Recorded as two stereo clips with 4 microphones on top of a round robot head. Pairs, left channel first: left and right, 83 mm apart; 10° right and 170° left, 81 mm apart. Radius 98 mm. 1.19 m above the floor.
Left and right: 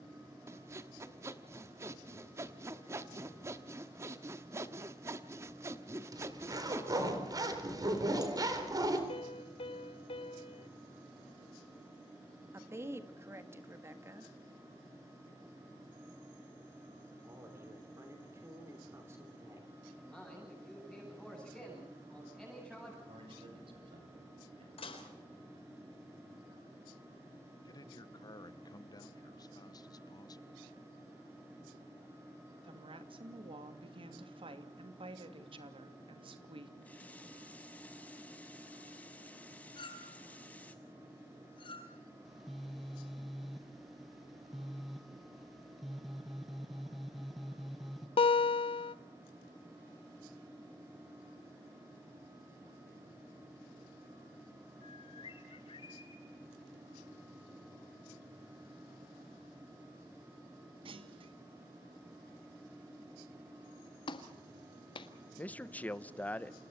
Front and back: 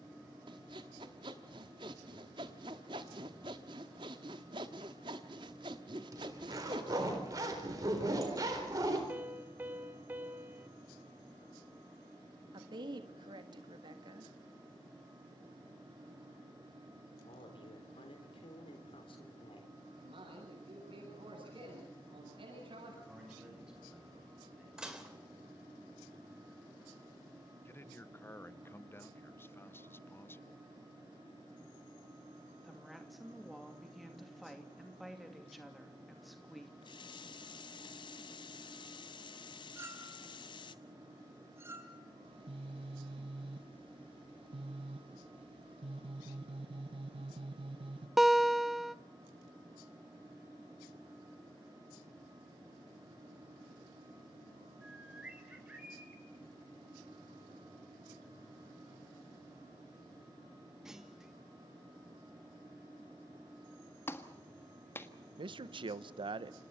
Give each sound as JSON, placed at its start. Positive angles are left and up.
{"t": 0.5, "sound": "sawing", "azimuth_deg": -145, "distance_m": 1.1}
{"t": 6.1, "sound": "a zipper", "azimuth_deg": -135, "distance_m": 4.0}
{"t": 9.1, "sound": "a piano", "azimuth_deg": 105, "distance_m": 2.0}
{"t": 12.5, "sound": "a woman speaking", "azimuth_deg": -150, "distance_m": 1.7}
{"t": 17.2, "sound": "a man speaking", "azimuth_deg": -25, "distance_m": 3.5}
{"t": 20.0, "sound": "a man speaking", "azimuth_deg": -175, "distance_m": 9.0}
{"t": 23.1, "sound": "a man speaking", "azimuth_deg": -105, "distance_m": 8.0}
{"t": 24.8, "sound": "dishes clattering", "azimuth_deg": 90, "distance_m": 4.0}
{"t": 27.6, "sound": "a man speaking", "azimuth_deg": 50, "distance_m": 1.1}
{"t": 32.6, "sound": "a woman speaking", "azimuth_deg": -100, "distance_m": 2.5}
{"t": 36.8, "sound": "a running tap", "azimuth_deg": 15, "distance_m": 0.7}
{"t": 39.8, "sound": "a clink", "azimuth_deg": 110, "distance_m": 7.5}
{"t": 42.2, "sound": "a phone buzzing", "azimuth_deg": 180, "distance_m": 0.7}
{"t": 48.2, "sound": "a guitar", "azimuth_deg": 85, "distance_m": 0.6}
{"t": 54.8, "sound": "a bird", "azimuth_deg": 95, "distance_m": 6.5}
{"t": 60.9, "sound": "a clunk", "azimuth_deg": -105, "distance_m": 1.1}
{"t": 64.1, "sound": "a clap", "azimuth_deg": 55, "distance_m": 1.5}
{"t": 65.4, "sound": "a man speaking", "azimuth_deg": 165, "distance_m": 1.0}